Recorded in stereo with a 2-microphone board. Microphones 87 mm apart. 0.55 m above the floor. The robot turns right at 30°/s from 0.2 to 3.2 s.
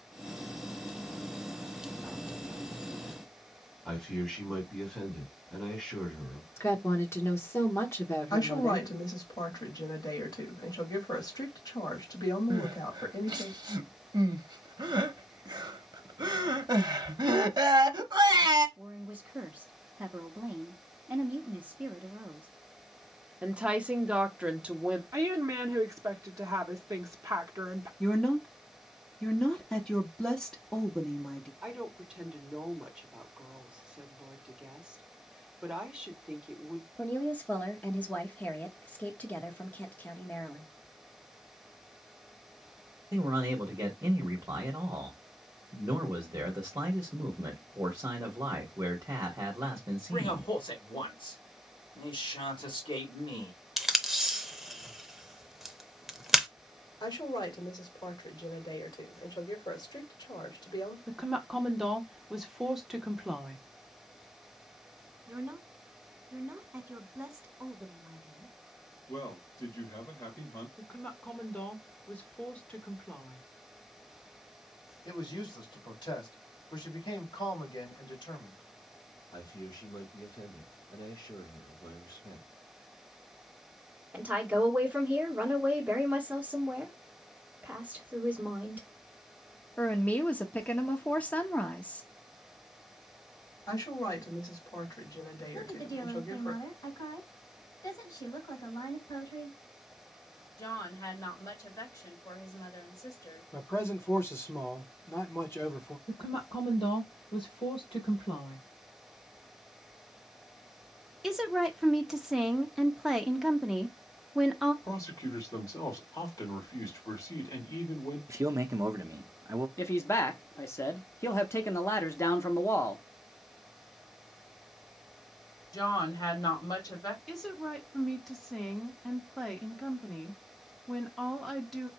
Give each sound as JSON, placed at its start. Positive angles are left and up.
{"t": 3.9, "sound": "a man speaking", "side_deg": 0, "distance_m": 1.8}
{"t": 6.6, "sound": "a woman speaking", "side_deg": 30, "distance_m": 1.1}
{"t": 8.3, "sound": "a woman speaking", "side_deg": 50, "distance_m": 2.5}
{"t": 12.5, "sound": "crying", "side_deg": -50, "distance_m": 0.5}
{"t": 18.8, "sound": "a woman speaking", "side_deg": -20, "distance_m": 0.6}
{"t": 23.4, "sound": "a woman speaking", "side_deg": -15, "distance_m": 0.7}
{"t": 25.1, "sound": "a woman speaking", "side_deg": -35, "distance_m": 0.7}
{"t": 28.0, "sound": "a woman speaking", "side_deg": 5, "distance_m": 0.7}
{"t": 31.6, "sound": "a woman speaking", "side_deg": -10, "distance_m": 1.3}
{"t": 37.0, "sound": "a woman speaking", "side_deg": 20, "distance_m": 1.0}
{"t": 43.1, "sound": "a man speaking", "side_deg": -35, "distance_m": 1.3}
{"t": 50.1, "sound": "a man speaking", "side_deg": 70, "distance_m": 3.0}
{"t": 53.8, "sound": "tape being pulled", "side_deg": -5, "distance_m": 0.6}
{"t": 57.0, "sound": "a woman speaking", "side_deg": 60, "distance_m": 1.6}
{"t": 61.1, "sound": "a woman speaking", "side_deg": -5, "distance_m": 0.9}
{"t": 65.3, "sound": "a woman speaking", "side_deg": -20, "distance_m": 1.4}
{"t": 69.1, "sound": "a man speaking", "side_deg": 40, "distance_m": 1.8}
{"t": 70.8, "sound": "a woman speaking", "side_deg": 15, "distance_m": 1.6}
{"t": 75.0, "sound": "a man speaking", "side_deg": 60, "distance_m": 2.5}
{"t": 79.3, "sound": "a man speaking", "side_deg": 55, "distance_m": 3.5}
{"t": 84.1, "sound": "a woman speaking", "side_deg": -20, "distance_m": 1.4}
{"t": 89.8, "sound": "a woman speaking", "side_deg": 20, "distance_m": 0.6}
{"t": 93.7, "sound": "a woman speaking", "side_deg": 45, "distance_m": 2.5}
{"t": 95.5, "sound": "a woman speaking", "side_deg": 45, "distance_m": 3.5}
{"t": 100.6, "sound": "a woman speaking", "side_deg": 40, "distance_m": 2.0}
{"t": 103.5, "sound": "a man speaking", "side_deg": 30, "distance_m": 1.3}
{"t": 106.1, "sound": "a woman speaking", "side_deg": 70, "distance_m": 3.0}
{"t": 111.2, "sound": "a woman speaking", "side_deg": -5, "distance_m": 0.7}
{"t": 114.8, "sound": "a man speaking", "side_deg": 40, "distance_m": 2.0}
{"t": 118.3, "sound": "a man speaking", "side_deg": -35, "distance_m": 0.7}
{"t": 119.8, "sound": "a man speaking", "side_deg": 30, "distance_m": 0.7}
{"t": 125.7, "sound": "a woman speaking", "side_deg": 50, "distance_m": 1.7}
{"t": 127.3, "sound": "a woman speaking", "side_deg": 0, "distance_m": 1.1}